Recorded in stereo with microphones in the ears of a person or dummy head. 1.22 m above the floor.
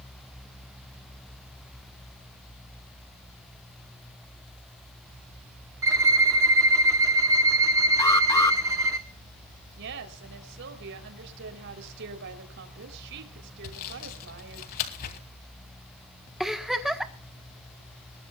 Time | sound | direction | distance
5.8 | a violin | 15° right (ahead or behind) | 0.8 m
8.0 | an alarm | 20° left (ahead or behind) | 0.6 m
9.8 | a woman speaking | 70° right (ahead or behind) | 4 m
13.6 | sawing | 45° left (ahead or behind) | 2.5 m
16.4 | a giggle | centre (ahead or behind) | 1.3 m